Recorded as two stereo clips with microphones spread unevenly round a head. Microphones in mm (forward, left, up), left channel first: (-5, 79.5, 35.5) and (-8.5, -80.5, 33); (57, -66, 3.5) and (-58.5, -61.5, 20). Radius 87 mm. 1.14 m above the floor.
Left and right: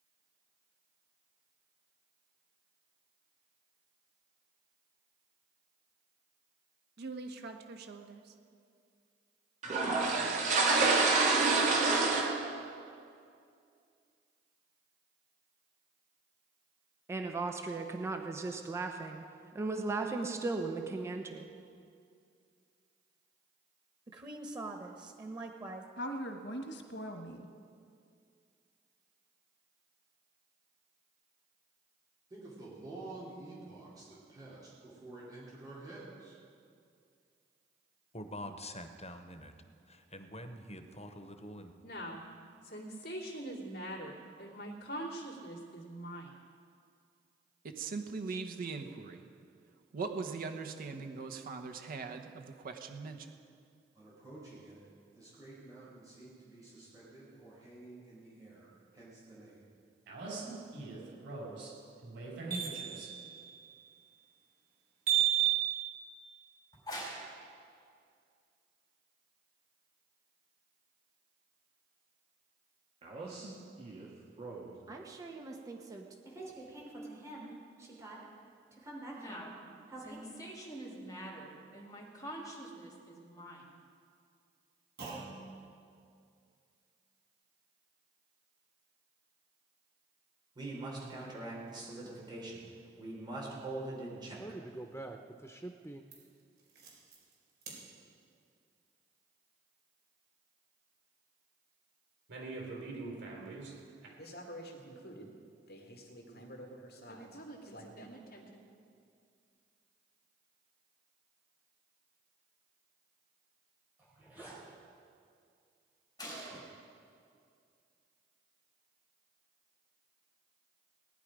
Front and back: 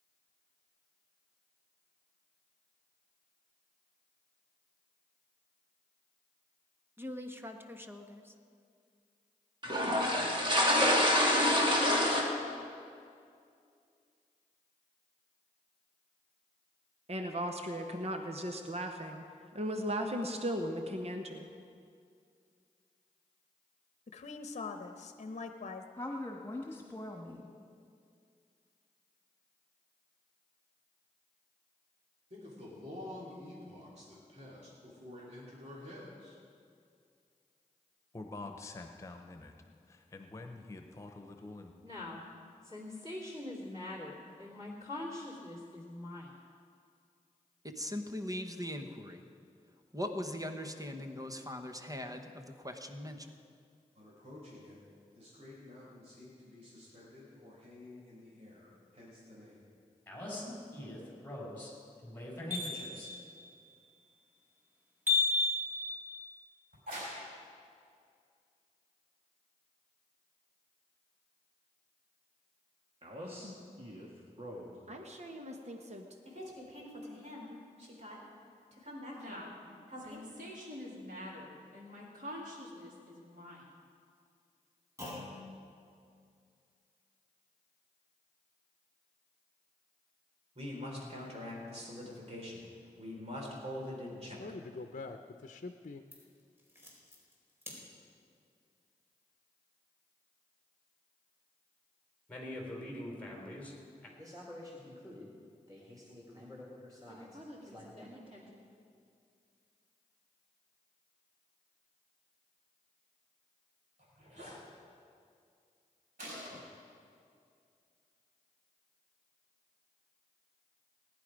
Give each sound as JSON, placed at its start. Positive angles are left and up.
{"t": 7.0, "sound": "a woman speaking", "azimuth_deg": -110, "distance_m": 1.3}
{"t": 9.6, "sound": "a toilet flushing", "azimuth_deg": -135, "distance_m": 2.5}
{"t": 17.1, "sound": "a woman speaking", "azimuth_deg": -160, "distance_m": 0.9}
{"t": 24.1, "sound": "a woman speaking", "azimuth_deg": -25, "distance_m": 0.9}
{"t": 26.0, "sound": "a woman speaking", "azimuth_deg": 75, "distance_m": 1.3}
{"t": 32.3, "sound": "a man speaking", "azimuth_deg": -160, "distance_m": 3.0}
{"t": 38.1, "sound": "a man speaking", "azimuth_deg": 50, "distance_m": 0.9}
{"t": 41.8, "sound": "a woman speaking", "azimuth_deg": 120, "distance_m": 2.5}
{"t": 47.6, "sound": "a man speaking", "azimuth_deg": -120, "distance_m": 1.1}
{"t": 54.0, "sound": "a man speaking", "azimuth_deg": -160, "distance_m": 4.5}
{"t": 60.1, "sound": "a man speaking", "azimuth_deg": -75, "distance_m": 6.0}
{"t": 62.5, "sound": "a chime", "azimuth_deg": -105, "distance_m": 3.0}
{"t": 66.7, "sound": "a crack", "azimuth_deg": 155, "distance_m": 4.5}
{"t": 73.0, "sound": "a man speaking", "azimuth_deg": -145, "distance_m": 1.7}
{"t": 74.9, "sound": "a woman speaking", "azimuth_deg": -160, "distance_m": 1.0}
{"t": 76.2, "sound": "a woman speaking", "azimuth_deg": -165, "distance_m": 3.5}
{"t": 79.2, "sound": "a woman speaking", "azimuth_deg": 155, "distance_m": 2.5}
{"t": 85.0, "sound": "a clunk", "azimuth_deg": -120, "distance_m": 6.5}
{"t": 90.5, "sound": "a man speaking", "azimuth_deg": -155, "distance_m": 4.0}
{"t": 94.2, "sound": "a man speaking", "azimuth_deg": 10, "distance_m": 0.6}
{"t": 96.1, "sound": "scissors", "azimuth_deg": -115, "distance_m": 4.5}
{"t": 102.3, "sound": "a man speaking", "azimuth_deg": -80, "distance_m": 4.5}
{"t": 104.2, "sound": "a man speaking", "azimuth_deg": 105, "distance_m": 1.9}
{"t": 107.1, "sound": "a woman speaking", "azimuth_deg": 120, "distance_m": 2.0}
{"t": 114.0, "sound": "a zipper", "azimuth_deg": -170, "distance_m": 5.5}
{"t": 116.2, "sound": "a gunshot", "azimuth_deg": 155, "distance_m": 4.5}